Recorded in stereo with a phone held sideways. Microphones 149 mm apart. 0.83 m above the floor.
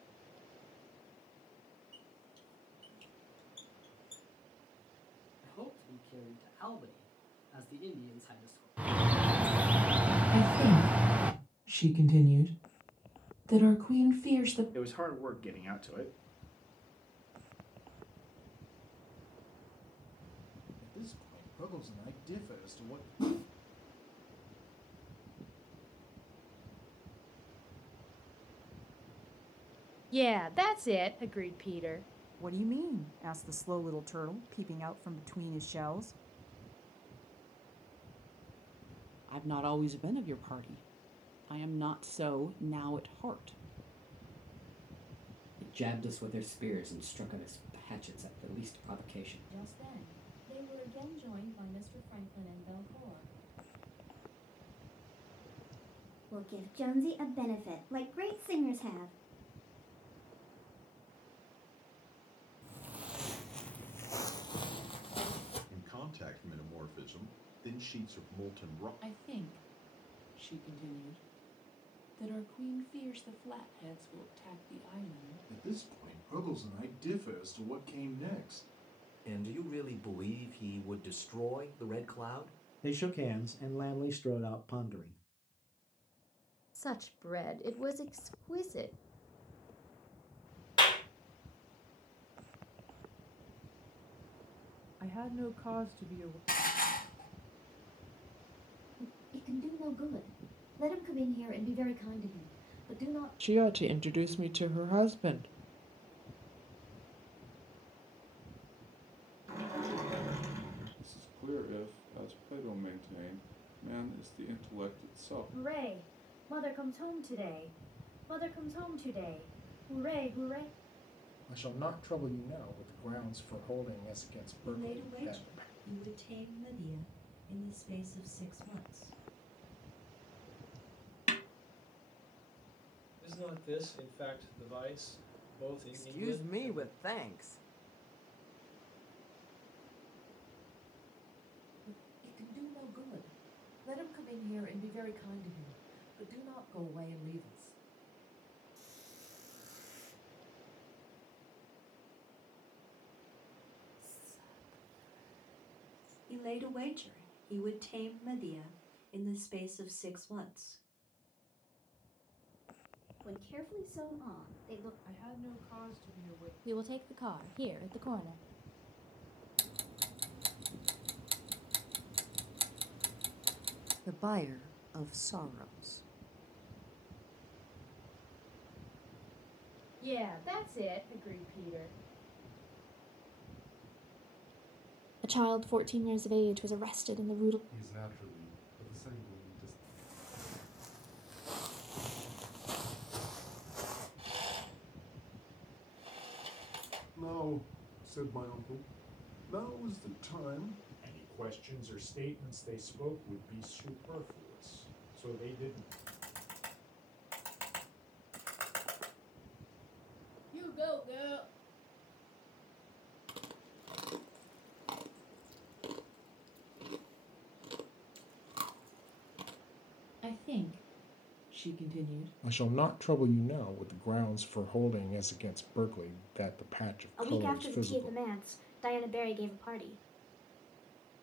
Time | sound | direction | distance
1.9 | a squeak | 40° right (ahead or behind) | 4.5 m
5.4 | a man speaking | 10° left (ahead or behind) | 3 m
8.8 | a bird | 10° right (ahead or behind) | 0.6 m
10.3 | a woman speaking | 20° right (ahead or behind) | 4 m
14.7 | a man speaking | 10° left (ahead or behind) | 1.8 m
20.8 | a man speaking | 30° left (ahead or behind) | 1.5 m
23.2 | a whoosh | 30° left (ahead or behind) | 1.3 m
30.1 | a woman speaking | 5° right (ahead or behind) | 0.6 m
32.4 | a woman speaking | 20° right (ahead or behind) | 0.5 m
39.3 | a woman speaking | 45° right (ahead or behind) | 0.7 m
45.6 | a man speaking | 45° right (ahead or behind) | 1.1 m
49.5 | a woman speaking | 50° right (ahead or behind) | 3 m
56.3 | a woman speaking | 15° right (ahead or behind) | 1.5 m
62.6 | footsteps | 15° right (ahead or behind) | 1.1 m
65.7 | a man speaking | 25° right (ahead or behind) | 1.7 m
69.0 | a woman speaking | 5° left (ahead or behind) | 2 m
75.5 | a man speaking | 30° right (ahead or behind) | 5 m
79.2 | a man speaking | 15° left (ahead or behind) | 2 m
82.8 | a man speaking | 20° left (ahead or behind) | 1.0 m
86.8 | a woman speaking | 20° left (ahead or behind) | 0.7 m
90.8 | a clap | 35° left (ahead or behind) | 3 m
95.0 | a woman speaking | 15° right (ahead or behind) | 0.7 m
96.5 | dishes clattering | 75° left (ahead or behind) | 0.9 m
99.0 | a woman speaking | 25° right (ahead or behind) | 5 m
103.4 | a woman speaking | 45° right (ahead or behind) | 0.6 m
109.5 | a sliding door | 20° right (ahead or behind) | 2.5 m
111.0 | a man speaking | 50° right (ahead or behind) | 1.6 m
115.5 | a woman speaking | 25° right (ahead or behind) | 5 m
121.5 | a man speaking | 35° left (ahead or behind) | 1.5 m
124.7 | a woman speaking | 40° right (ahead or behind) | 5 m
131.3 | a snare drum | 50° left (ahead or behind) | 1.2 m
133.2 | a man speaking | 5° left (ahead or behind) | 2.5 m
135.9 | a woman speaking | 20° left (ahead or behind) | 0.8 m
141.9 | a woman speaking | 15° right (ahead or behind) | 4 m
148.8 | a squeak | 25° right (ahead or behind) | 3.5 m
154.0 | whispering | 25° right (ahead or behind) | 3 m
156.3 | a woman speaking | 10° right (ahead or behind) | 3.5 m
163.2 | a woman speaking | 10° right (ahead or behind) | 2 m
165.1 | a woman speaking | centre (ahead or behind) | 4 m
166.7 | a woman speaking | 30° right (ahead or behind) | 0.8 m
169.6 | ticking | 40° right (ahead or behind) | 0.6 m
174.1 | a woman speaking | 20° right (ahead or behind) | 0.5 m
180.0 | a woman speaking | 25° right (ahead or behind) | 3 m
185.2 | a woman speaking | 40° right (ahead or behind) | 0.7 m
187.7 | a man speaking | 5° left (ahead or behind) | 3 m
189.8 | footsteps | 5° right (ahead or behind) | 2.5 m
194.2 | a rattle | 40° right (ahead or behind) | 1.7 m
197.2 | a man speaking | 20° left (ahead or behind) | 2.5 m
201.0 | a man speaking | 30° right (ahead or behind) | 4 m
205.9 | typing on a keyboard | 15° right (ahead or behind) | 3.5 m
210.5 | a child speaking | 45° left (ahead or behind) | 2.5 m
213.3 | chewing | 35° right (ahead or behind) | 0.8 m
220.2 | a woman speaking | 50° right (ahead or behind) | 1.5 m
222.4 | a man speaking | 50° left (ahead or behind) | 0.6 m
227.2 | a woman speaking | 10° left (ahead or behind) | 2 m